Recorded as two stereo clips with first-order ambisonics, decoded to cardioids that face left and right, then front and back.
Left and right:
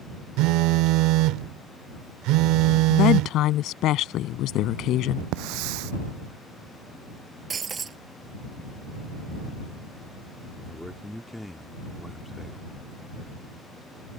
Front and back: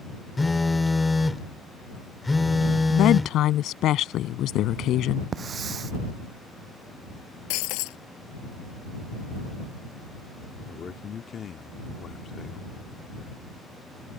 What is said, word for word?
Bedtime especially was their occasion. Where can you came?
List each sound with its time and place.
0.4 s a phone buzzing: 80° right
2.9 s a woman speaking: 50° left
5.3 s a hiss: 110° right
7.5 s breaking glass: 20° right
10.7 s a man speaking: 10° left